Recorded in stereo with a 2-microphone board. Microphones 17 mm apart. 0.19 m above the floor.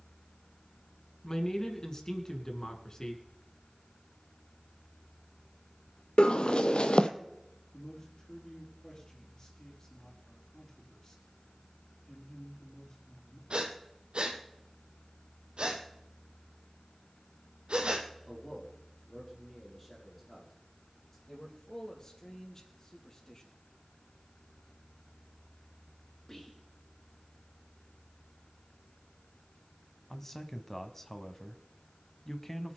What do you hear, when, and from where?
1.2 s a man speaking: 35° left (ahead or behind), 2.5 m
6.2 s a bird: 85° left, 1.0 m
7.7 s a man speaking: 40° left (ahead or behind), 6 m
13.5 s breathing: 75° right (ahead or behind), 2 m
18.3 s a man speaking: 15° left (ahead or behind), 6.5 m
21.3 s a man speaking: 30° left (ahead or behind), 4.5 m
26.3 s whispering: 25° left (ahead or behind), 7 m
30.1 s a man speaking: 20° left (ahead or behind), 1.1 m